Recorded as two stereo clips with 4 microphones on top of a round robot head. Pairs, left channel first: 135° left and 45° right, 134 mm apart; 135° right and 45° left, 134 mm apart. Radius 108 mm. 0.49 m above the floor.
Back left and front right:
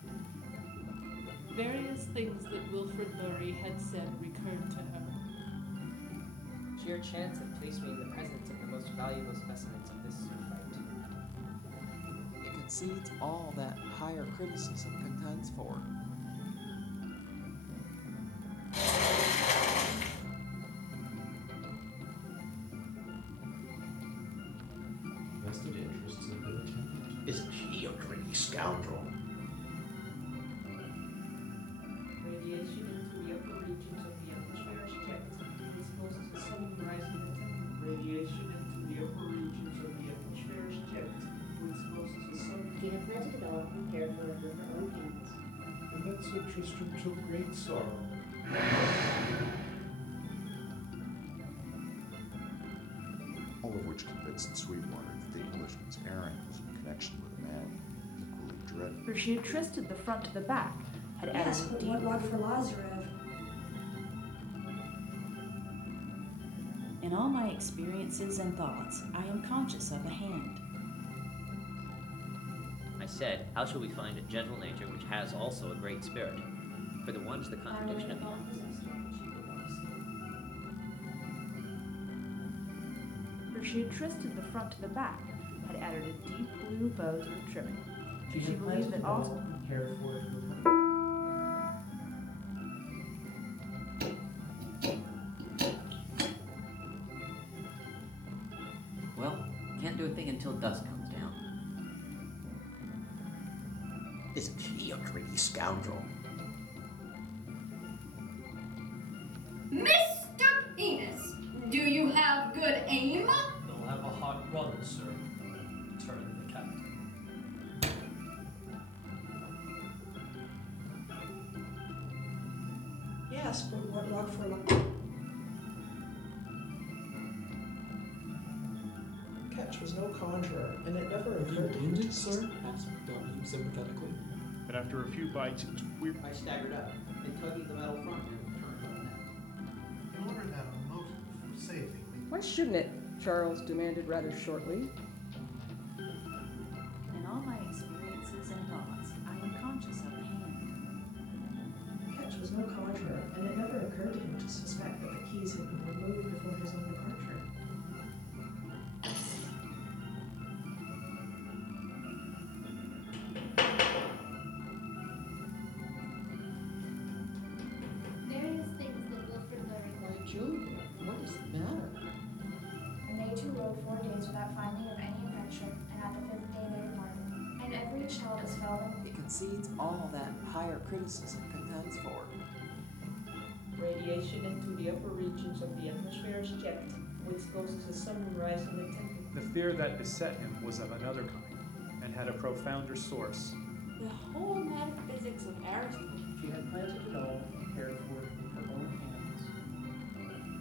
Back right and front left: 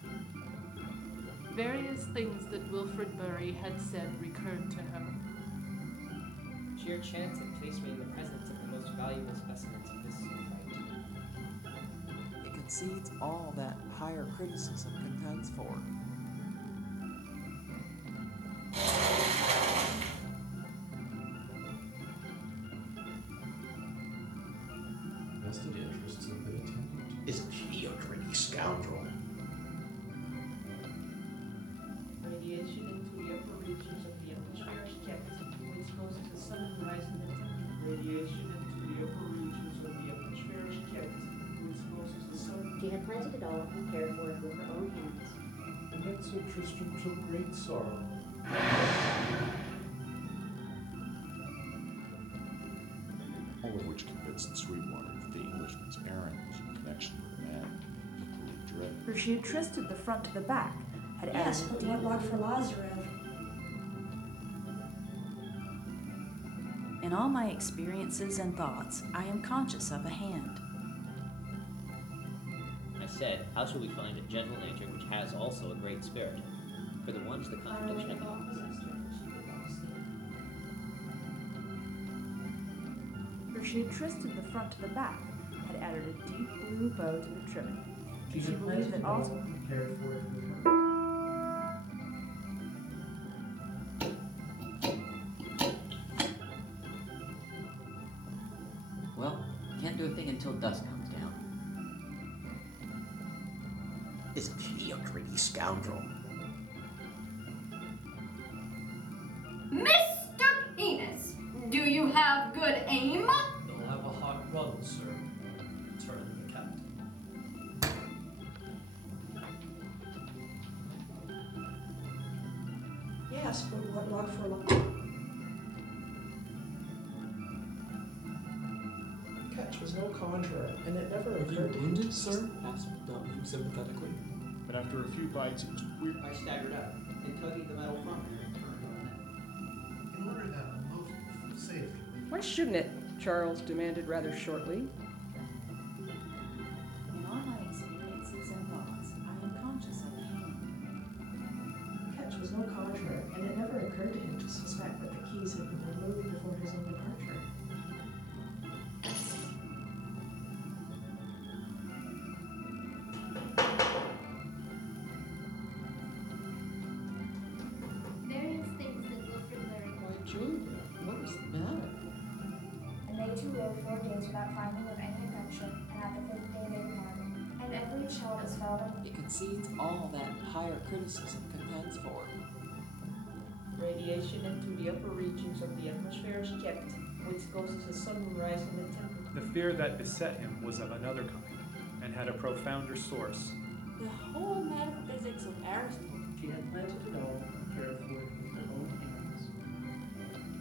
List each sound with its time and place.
1.5 s a woman speaking: 40° right, 1.1 m
6.8 s a man speaking: 165° right, 1.6 m
12.4 s a woman speaking: 175° left, 0.7 m
18.7 s a sliding door: 95° left, 0.9 m
25.4 s a man speaking: 35° left, 3.5 m
27.3 s a man speaking: 35° left, 2.5 m
32.2 s a woman speaking: 125° left, 3 m
37.8 s a woman speaking: 170° left, 4.5 m
42.8 s a woman speaking: 60° right, 1.5 m
45.9 s a man speaking: 155° left, 3.5 m
48.4 s a whoosh: 45° right, 1.6 m
53.6 s a man speaking: 75° left, 1.0 m
59.1 s a woman speaking: 10° left, 1.2 m
61.3 s a woman speaking: 135° left, 3.5 m
67.0 s a woman speaking: 50° right, 1.0 m
73.0 s a man speaking: 130° right, 0.9 m
77.7 s a woman speaking: 135° left, 3 m
83.5 s a woman speaking: 10° left, 1.0 m
88.3 s a woman speaking: 175° right, 4.5 m
90.7 s a piano: 55° left, 1.9 m
94.0 s ticking: 35° right, 2.5 m
99.2 s a man speaking: 105° right, 1.4 m
104.3 s a man speaking: 90° left, 1.2 m
109.7 s a shout: 55° right, 1.9 m
113.7 s a man speaking: 50° left, 3.5 m
117.8 s a door slam: 15° right, 0.7 m
123.3 s a woman speaking: 165° left, 3 m
124.7 s a door slam: 105° left, 4 m
129.5 s a woman speaking: 100° left, 2.5 m
131.4 s a man speaking: straight ahead, 2.0 m
134.7 s a man speaking: 120° right, 1.1 m
136.2 s a man speaking: 90° left, 1.8 m
140.1 s a man speaking: 50° left, 3.5 m
142.3 s a woman speaking: 140° left, 0.8 m
147.1 s a woman speaking: 55° left, 1.1 m
152.1 s a woman speaking: 130° left, 5.5 m
159.0 s a dropped coin: 165° right, 3.5 m
163.1 s hammering: 155° left, 0.8 m
168.3 s a woman speaking: 170° right, 5 m
170.0 s a woman speaking: 90° right, 1.4 m
173.1 s a woman speaking: 150° left, 5 m
179.0 s a woman speaking: 15° left, 1.5 m
183.8 s a woman speaking: straight ahead, 2.5 m
189.3 s a man speaking: 10° right, 1.2 m
194.0 s a woman speaking: straight ahead, 1.9 m
196.4 s a woman speaking: 165° right, 3 m